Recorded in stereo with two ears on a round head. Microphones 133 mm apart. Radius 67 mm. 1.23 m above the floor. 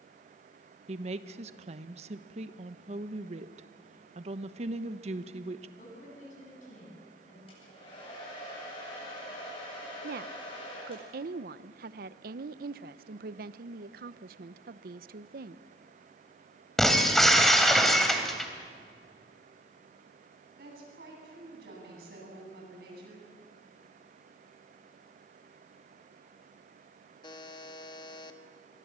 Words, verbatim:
He makes his claim simply on Holy Writ and on the feeling of duty which... Now, could anyone have had any interest in preventing the accomplishment of these two things? That's quite true, Johnny, said Old Mother Nature.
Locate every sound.
0.9 s a woman speaking: 45° right (ahead or behind), 1.1 m
5.8 s a woman speaking: 50° left (ahead or behind), 9 m
7.5 s a hair dryer: 35° left (ahead or behind), 9 m
10.0 s a woman speaking: 65° right (ahead or behind), 0.7 m
16.8 s breaking glass: centre (ahead or behind), 2.5 m
20.6 s a woman speaking: 70° right (ahead or behind), 9.5 m
27.2 s a buzzer: 30° left (ahead or behind), 1.5 m